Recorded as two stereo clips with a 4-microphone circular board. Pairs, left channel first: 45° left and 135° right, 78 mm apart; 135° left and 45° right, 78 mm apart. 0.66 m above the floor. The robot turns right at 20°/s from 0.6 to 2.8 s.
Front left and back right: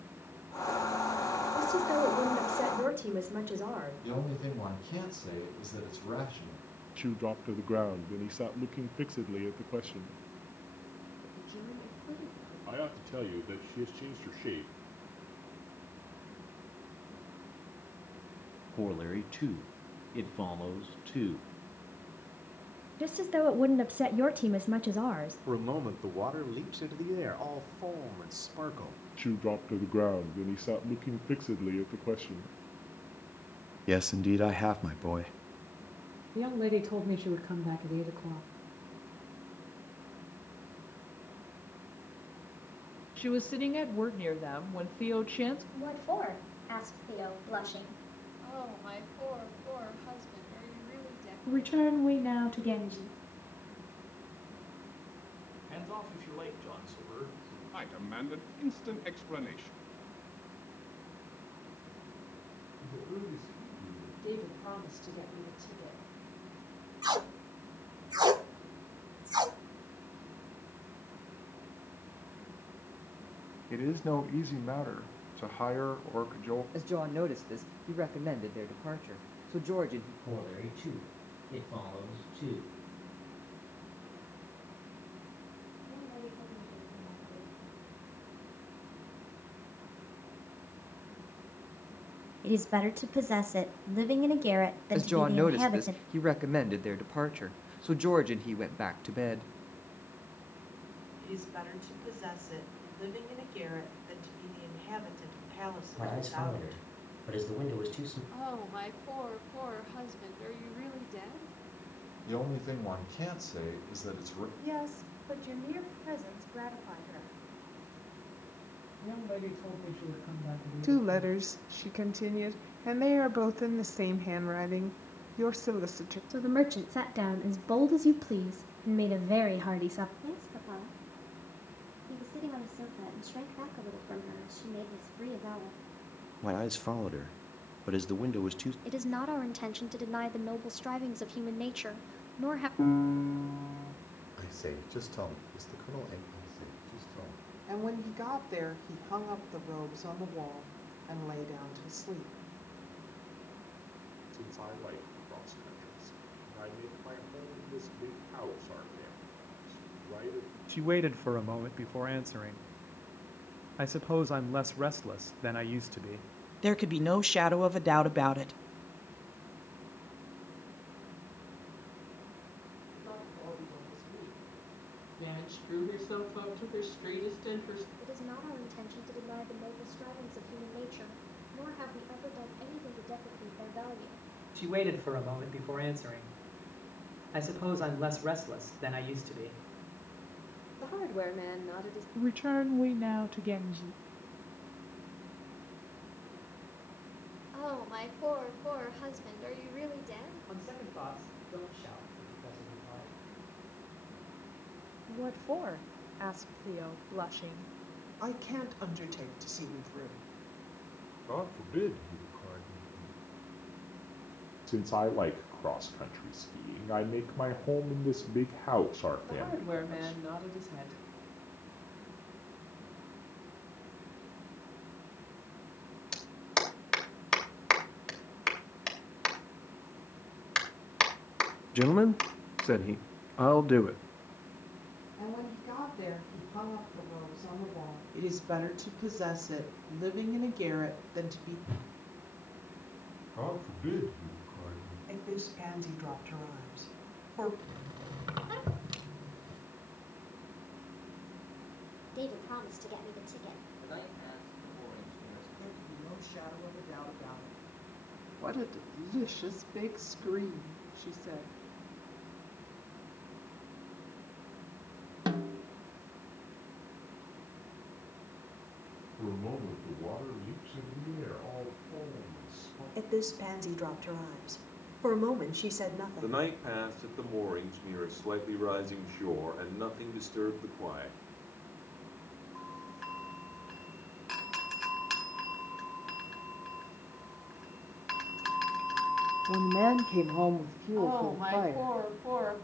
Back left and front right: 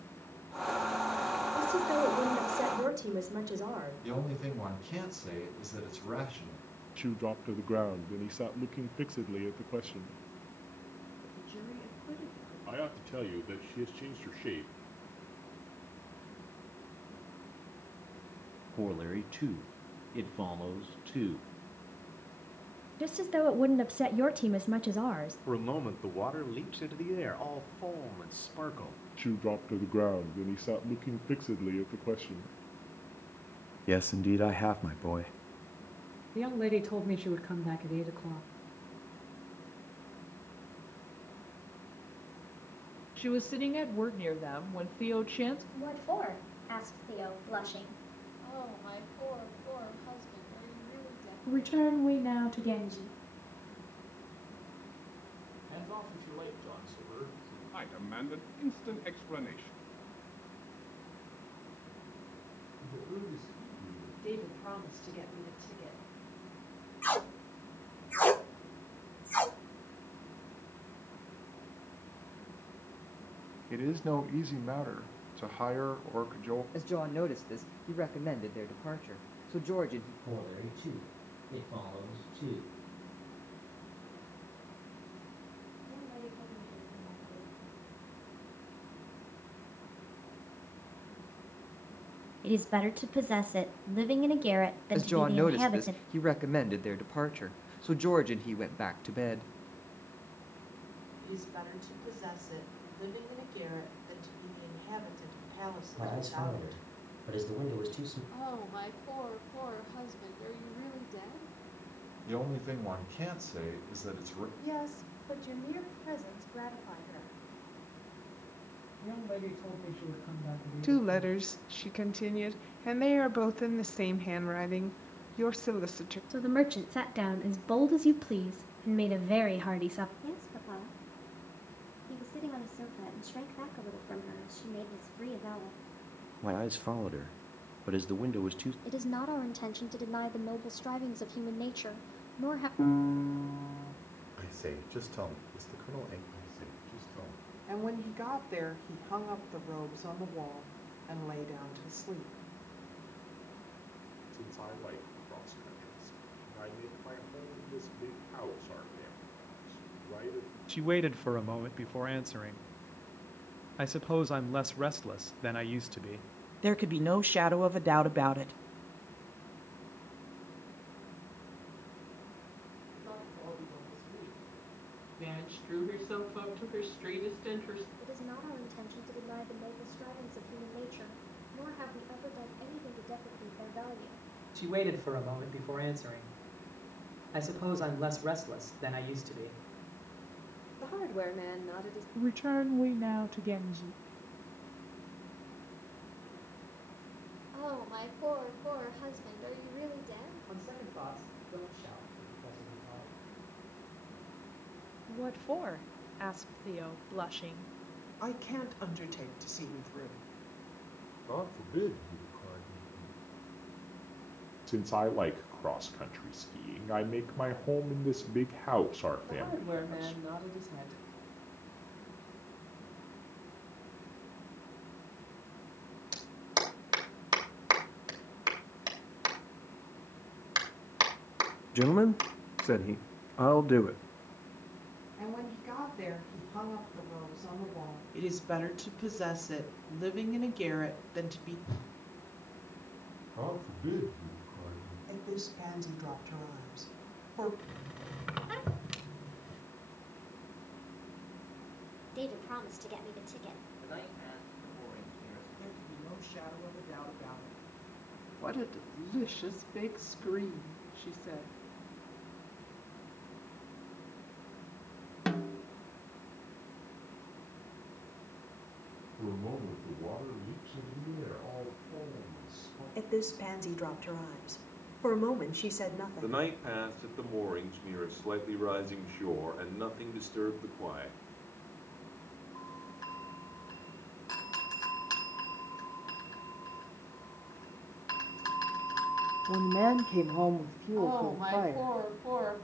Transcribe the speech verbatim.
Just as though it wouldn't upset your team as much as ours. The only thing one can't say is that it's rational. Chu dropped to the ground, and he sat looking fixedly at the questioner. The jury acquitted her. I ought to tell you that she has changed her shape. Corollary two. It follows two. Just as though it wouldn't upset your team as much as ours. For a moment, the water leaps into the air, all foam and sparkle. Chu dropped to the ground, and he sat looking fixedly at the questioner. Yes, indeed, I have, my boy. The young lady told me she would come back at eight o'clock. She was sitting at work near them when Theo chanced... What for? Asked Theo, blushing. Oh, my poor, poor husband. Are you really dead? Return we now to Genji. Hands off if you like, John Silver. I demand an instant explanation. The earliest David promised to get me a ticket. It is no easy matter to hire or cajole. As John noticed this, he recommended their departure. So George and he... Corollary two. It follows two. It is better to possess it, living in a garret, than As to John be the noticed inhabitant. This, he recommended their departure. So George and he went back to bed. It is better to possess it, living in a garret, than to be the inhabitant of palaces without it. But as the window was too small... Oh, my poor, poor husband, are you really dead? The only thing one can't say is that it's... Yes, but your mere presence gratified her. The young lady told me she would come back at Two letters, she continued, and they are both in the same handwriting. Your solicitor. So the merchant sat down as bold as you please, and made a very hearty supper. Yes, Papa. He was sitting on a sofa and shrank back a little from her as she made this free avowal. My eyes followed her, but as the window was too... It is not our intention to deny the noble strivings of human nature, nor have... I say, just tell me, is the Colonel angry? I say, just tell me. And when he got there, he hung up the robes on the wall and lay down to sleep. Since I like cross-country skiing, I make my home in this big house our family has, right at... She waited for a moment before answering. I suppose I'm less restless than I used to be. There could be no shadow of a doubt about it. We thought it all began this week. Vange drew herself up to her straightest interest. It is not our intention to deny the noble strivings of human nature, nor have we ever done anything to deprecate their value. She waited for a moment before answering. I suppose I'm less restless than I used to be. The hardware man nodded his... Return we now to Genji. Oh, my poor, poor husband, are you really dead? On second thoughts, don't shout, the professor replied. What for? Asked Theo, blushing. I can't undertake to see you through. God forbid, he replied. Since I like cross-country skiing, I make my home in this big house our family has. The hardware man nodded his head. Gentlemen, said he, I'll do it. And when he got there, he hung up the robes on the wall. It is better to possess it, living in a garret, than to be... God forbid, he replied. At this, Pansy dropped her eyes. For... David promised to get me the ticket. The night passed and the moorings nearest. There could be no shadow of a doubt about it. What a delicious big screen, she said. For a moment, the water leaps into the air, all foam and sparkle. At this, Pansy dropped her eyes. For a moment, she said nothing. The night passed at the moorings near a slightly rising shore, and nothing disturbed the quiet. When the man came home with fuel oh, for the fire... Oh, my poor, poor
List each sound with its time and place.
1.5 s a woman speaking: 105° right, 3 m; by 3.9 s 80° right, 3 m
4.0 s a man speaking: 40° left, 6.5 m
7.0 s a man speaking: 95° right, 0.5 m
11.2 s a woman speaking: 80° left, 8 m
12.7 s a man speaking: 100° right, 1.2 m
18.7 s a man speaking: 5° right, 0.8 m
23.0 s a woman speaking: 100° right, 1.1 m
25.5 s a man speaking: 160° right, 1.3 m
29.2 s a man speaking: 90° left, 0.7 m
33.9 s a man speaking: 150° left, 0.7 m
36.4 s a woman speaking: 120° right, 1.7 m
43.2 s a woman speaking: 90° left, 1.2 m
45.7 s a woman speaking: 90° left, 4 m
48.4 s a woman speaking: 130° left, 3.5 m
51.5 s a woman speaking: 100° left, 1.8 m
55.7 s a man speaking: 40° right, 5.5 m
57.7 s a man speaking: 125° left, 1.2 m
62.8 s a man speaking: 10° right, 8.5 m
64.2 s a woman speaking: 65° left, 7.5 m
67.0 s tape being pulled: 160° right, 0.8 m
73.7 s a man speaking: 10° left, 0.9 m
76.7 s a woman speaking: 175° right, 0.7 m
80.2 s a man speaking: 30° right, 7.5 m
85.9 s a woman speaking: 10° left, 6.5 m
92.4 s a woman speaking: 100° right, 1.1 m
94.9 s a woman speaking: straight behind, 0.7 m
101.2 s a woman speaking: 70° right, 4 m
106.0 s a man speaking: 30° right, 6 m
108.3 s a woman speaking: 120° left, 1.7 m
112.3 s a man speaking: 10° left, 2.5 m
114.6 s a woman speaking: 170° left, 3.5 m
119.0 s a woman speaking: 80° left, 3.5 m
120.8 s a woman speaking: 150° right, 0.9 m
126.3 s a woman speaking: 115° right, 1.0 m
130.2 s a woman speaking: 175° right, 1.4 m
136.4 s a man speaking: 25° right, 0.6 m
138.8 s a woman speaking: 140° left, 0.9 m
142.8 s a piano: 100° left, 6.5 m
144.4 s a man speaking: 10° left, 2.0 m
146.3 s a man speaking: 60° left, 7 m
147.7 s a woman speaking: 100° right, 2.0 m
154.3 s a man speaking: straight behind, 2.5 m
160.7 s a man speaking: 120° right, 0.6 m
166.6 s a man speaking: 60° right, 0.6 m
172.9 s a woman speaking: 5° left, 7.5 m
175.2 s a woman speaking: 25° left, 6 m
178.0 s a woman speaking: 75° right, 2.5 m
184.6 s a man speaking: 80° right, 2.5 m
190.8 s a woman speaking: 85° left, 1.7 m
192.2 s a woman speaking: 75° right, 0.6 m
197.5 s a woman speaking: 50° right, 3 m
200.5 s a man speaking: 25° right, 3.5 m
205.1 s a woman speaking: 125° right, 0.8 m
208.2 s a woman speaking: 175° right, 2.5 m
211.3 s a man speaking: 115° left, 1.8 m
214.7 s a man speaking: 40° left, 0.9 m
219.2 s a woman speaking: 55° right, 3.5 m
226.1 s a clap: 35° right, 3 m
231.8 s a man speaking: 105° left, 0.7 m
235.2 s a woman speaking: 35° left, 5 m
238.1 s a woman speaking: 135° right, 1.8 m
241.7 s a whoosh: 160° left, 0.8 m
243.4 s a man speaking: 30° right, 6 m
245.1 s a woman speaking: 70° right, 4.5 m
247.6 s a squeak: 125° right, 2 m
252.2 s a woman speaking: 40° left, 2.5 m
253.8 s a man speaking: 80° left, 9.5 m
255.6 s a man speaking: 85° left, 7 m
258.4 s a woman speaking: 170° right, 1.8 m
265.3 s a snare drum: 145° right, 0.9 m
269.2 s a man speaking: 30° right, 9 m
272.9 s a woman speaking: 175° right, 2.5 m
276.2 s a man speaking: 100° right, 2 m
282.6 s a doorbell: 135° left, 3 m
289.5 s a woman speaking: 90° right, 1.2 m
291.0 s a woman speaking: 85° right, 3.5 m